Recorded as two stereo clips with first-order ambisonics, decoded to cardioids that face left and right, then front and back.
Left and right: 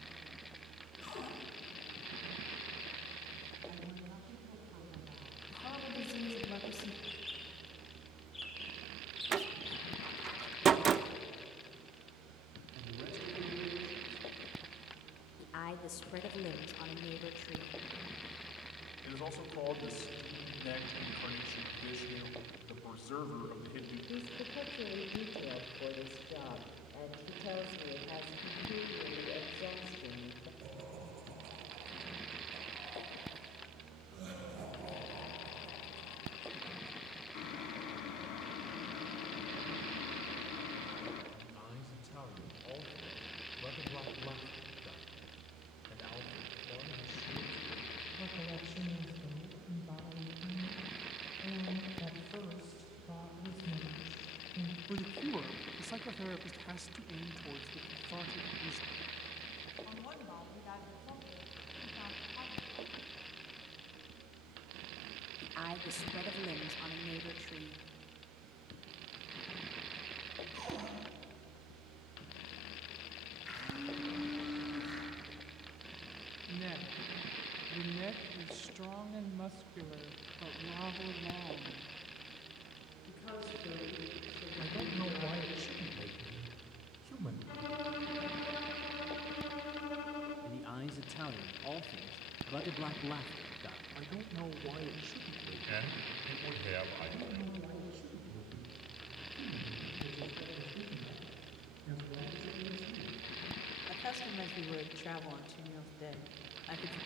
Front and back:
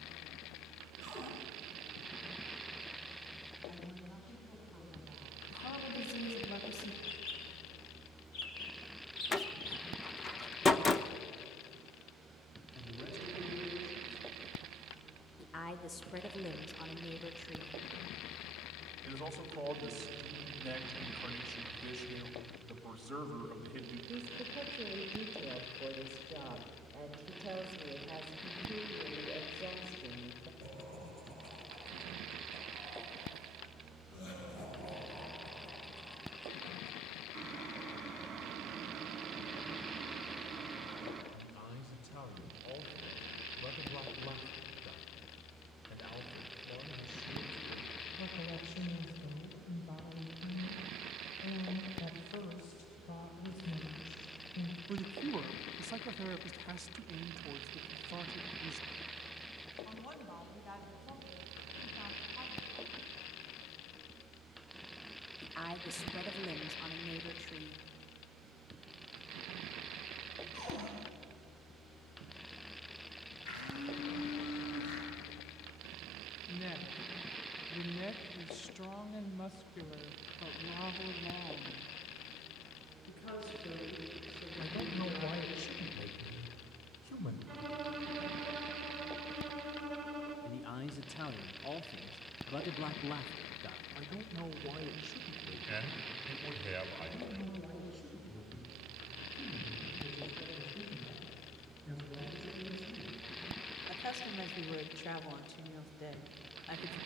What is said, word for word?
Eye the spread of limbs on a neighbor tree. It is also called the steam-necked incarnation of Vishnu, the preserver of the Hindu. He's perpetually detailed for this job, and he tells me it has peculiarly exhausting effects. Eyes Italian, Alfred, leather-black laughter, and Alfred flung his shield. Recollection is both embodied and at first thought was managed. For the cure, the psychotherapist has to aim towards the cathartic result. On one ball, without a focus, he found positive. Eye the spread of limbs on a neighbor tree. Neck. The neck is strong and muscular, but rather long. Because the, I don't know why it shouldn't make me human. In the eyes Italian, all things, bloody black laughter died. I don't know why it shouldn't make me. And it would have, I think. I don't know why it shouldn't make me human. As well as it is human. Accustomed as we were to travel on two meals a day, I could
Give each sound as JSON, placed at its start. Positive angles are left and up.
{"t": 1.0, "sound": "a cupboard door", "azimuth_deg": 55, "distance_m": 9.5}
{"t": 3.7, "sound": "a woman speaking", "azimuth_deg": -85, "distance_m": 6.0}
{"t": 5.5, "sound": "a woman speaking", "azimuth_deg": 45, "distance_m": 3.5}
{"t": 7.0, "sound": "a bird", "azimuth_deg": 15, "distance_m": 4.0}
{"t": 9.3, "sound": "a door slam", "azimuth_deg": -60, "distance_m": 0.7}
{"t": 12.8, "sound": "a man speaking", "azimuth_deg": -75, "distance_m": 3.5}
{"t": 15.4, "sound": "a woman speaking", "azimuth_deg": 70, "distance_m": 1.5}
{"t": 19.0, "sound": "a man speaking", "azimuth_deg": 80, "distance_m": 2.5}
{"t": 24.1, "sound": "a woman speaking", "azimuth_deg": 95, "distance_m": 1.6}
{"t": 30.6, "sound": "laughter", "azimuth_deg": -40, "distance_m": 9.5}
{"t": 37.3, "sound": "boiling", "azimuth_deg": 115, "distance_m": 2.5}
{"t": 41.3, "sound": "a man speaking", "azimuth_deg": 20, "distance_m": 2.5}
{"t": 48.2, "sound": "a woman speaking", "azimuth_deg": 10, "distance_m": 3.0}
{"t": 54.9, "sound": "a man speaking", "azimuth_deg": -175, "distance_m": 0.7}
{"t": 59.9, "sound": "a woman speaking", "azimuth_deg": 55, "distance_m": 5.0}
{"t": 65.4, "sound": "a woman speaking", "azimuth_deg": -80, "distance_m": 0.8}
{"t": 70.5, "sound": "a cupboard door", "azimuth_deg": -25, "distance_m": 7.0}
{"t": 73.5, "sound": "a blender", "azimuth_deg": 10, "distance_m": 7.0}
{"t": 76.5, "sound": "a woman speaking", "azimuth_deg": -50, "distance_m": 1.1}
{"t": 83.1, "sound": "a woman speaking", "azimuth_deg": 30, "distance_m": 8.5}
{"t": 84.6, "sound": "a man speaking", "azimuth_deg": -5, "distance_m": 2.5}
{"t": 87.5, "sound": "a violin", "azimuth_deg": 100, "distance_m": 3.0}
{"t": 90.5, "sound": "a man speaking", "azimuth_deg": 30, "distance_m": 0.7}
{"t": 94.0, "sound": "a man speaking", "azimuth_deg": -65, "distance_m": 1.3}
{"t": 95.7, "sound": "a man speaking", "azimuth_deg": -95, "distance_m": 2.5}
{"t": 97.0, "sound": "a man speaking", "azimuth_deg": -85, "distance_m": 9.5}
{"t": 103.9, "sound": "a woman speaking", "azimuth_deg": 50, "distance_m": 1.9}